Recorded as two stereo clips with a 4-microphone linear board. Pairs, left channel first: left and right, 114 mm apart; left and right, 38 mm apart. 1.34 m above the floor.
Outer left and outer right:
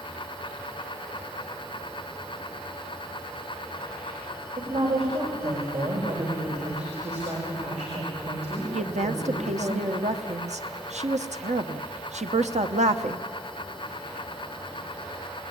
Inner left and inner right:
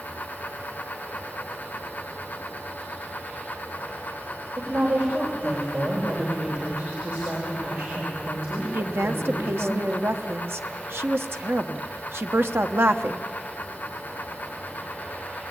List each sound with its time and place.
4.6 s a woman speaking: 70° right (ahead or behind), 5 m
8.7 s a woman speaking: 75° right (ahead or behind), 1.1 m